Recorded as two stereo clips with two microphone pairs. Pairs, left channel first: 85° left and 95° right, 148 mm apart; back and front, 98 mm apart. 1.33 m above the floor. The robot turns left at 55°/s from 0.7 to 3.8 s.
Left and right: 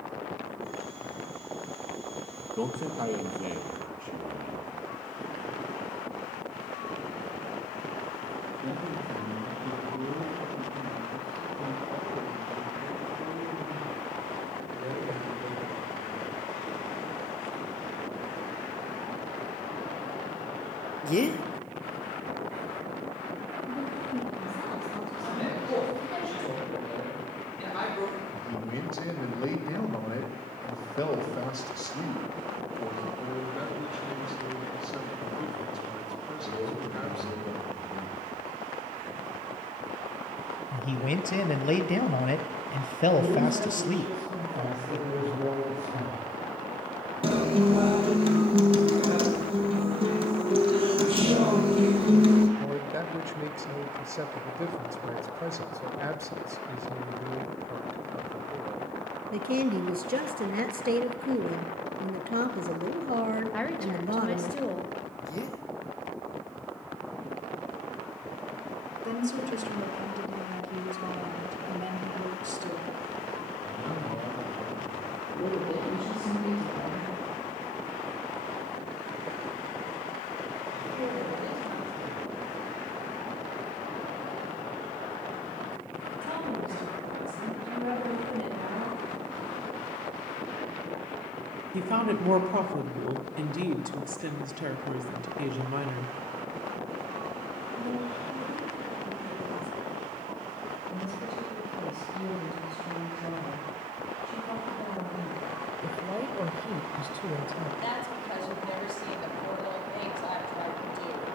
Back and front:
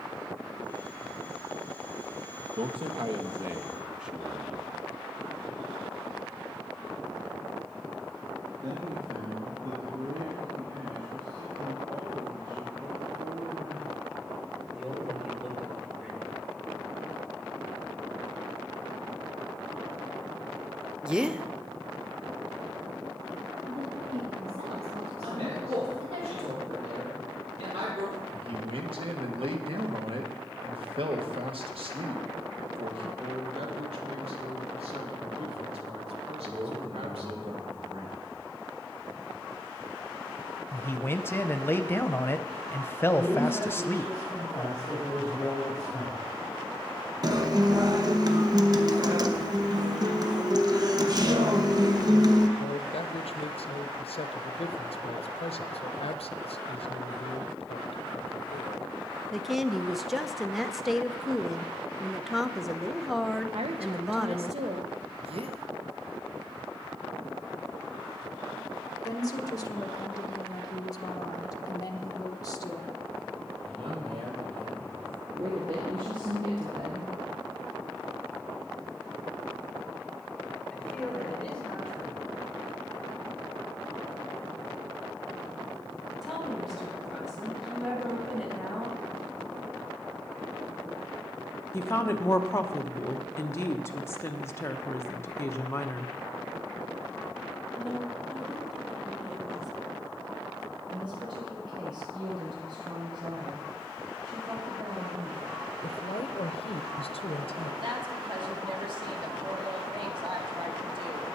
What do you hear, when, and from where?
2.6 s a man speaking: 15° right, 1.2 m; by 4.7 s 80° right, 1.2 m
8.6 s a man speaking: 45° right, 2 m
14.7 s a man speaking: 85° right, 5 m
21.0 s a man speaking: 75° left, 0.7 m
23.7 s a woman speaking: 10° right, 2.0 m
25.2 s a man speaking: straight ahead, 5 m
28.3 s a man speaking: 20° left, 1.7 m
33.2 s a man speaking: 10° right, 3 m
36.5 s a man speaking: 25° right, 6.5 m
40.7 s a man speaking: 110° left, 0.7 m
43.1 s a man speaking: 125° right, 3 m
47.2 s a guitar: 50° right, 0.9 m
52.6 s a man speaking: 170° right, 0.8 m
59.3 s a woman speaking: 90° right, 0.8 m
63.5 s a woman speaking: straight ahead, 1.2 m
65.2 s a man speaking: 15° left, 0.9 m
69.0 s a woman speaking: 130° right, 1.2 m
73.7 s a man speaking: 25° left, 8.5 m
75.3 s a woman speaking: 35° left, 2.0 m
80.7 s a man speaking: 100° right, 6 m
86.2 s a woman speaking: 90° right, 8 m
91.7 s a woman speaking: 115° right, 1.1 m
97.8 s a woman speaking: 85° right, 1.8 m
100.9 s a woman speaking: 35° left, 8 m
105.8 s a woman speaking: 175° right, 0.7 m
107.8 s a woman speaking: 30° left, 2.5 m